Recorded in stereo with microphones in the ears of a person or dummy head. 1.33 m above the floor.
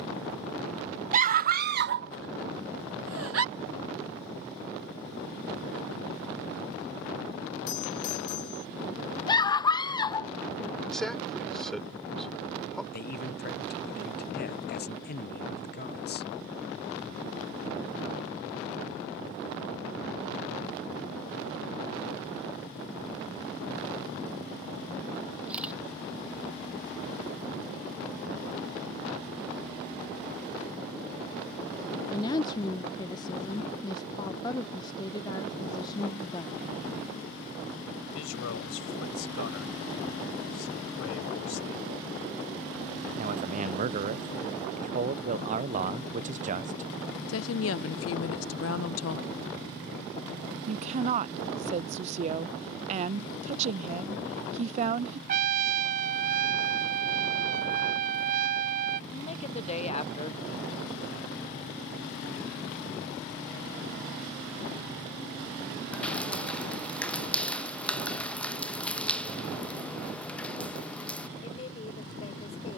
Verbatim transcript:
Exactly, said Pop. They even threatened to recruit him as an enemy of the gods. In answering the criticism, Miz Paul publicly stated our position of that. Israel's Fritz Gunner. Now if a man murdereth, behold will our law, which is just, set in the oven a few minutes to brown on top. You cannot, said Susio, and, touching him, he found... Make it the day after.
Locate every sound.
1.1 s a scream: 40° right (ahead or behind); by 3.5 s 80° right
7.7 s a doorbell: 45° left (ahead or behind)
9.3 s a scream: 25° left (ahead or behind)
10.8 s a man speaking: centre (ahead or behind)
12.9 s a man speaking: 50° left (ahead or behind)
25.5 s a camera shutter: 10° right (ahead or behind)
32.1 s a woman speaking: 25° left (ahead or behind)
38.1 s a man speaking: 90° left
43.1 s a man speaking: 35° right (ahead or behind)
47.3 s a woman speaking: 70° left (ahead or behind)
50.7 s a woman speaking: 40° right (ahead or behind)
55.3 s a trumpet: 50° right (ahead or behind)
59.1 s a woman speaking: 35° left (ahead or behind)
65.9 s dripping: 10° left (ahead or behind)
71.4 s a woman speaking: 35° left (ahead or behind)